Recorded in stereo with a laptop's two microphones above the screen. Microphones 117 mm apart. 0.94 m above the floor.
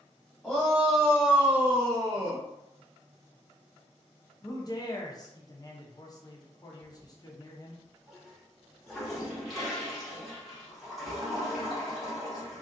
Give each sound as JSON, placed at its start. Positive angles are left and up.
{"t": 0.4, "sound": "a shout", "side_deg": 5, "distance_m": 1.9}
{"t": 4.4, "sound": "a man speaking", "side_deg": 35, "distance_m": 0.8}
{"t": 6.8, "sound": "a toilet flushing", "side_deg": 0, "distance_m": 1.6}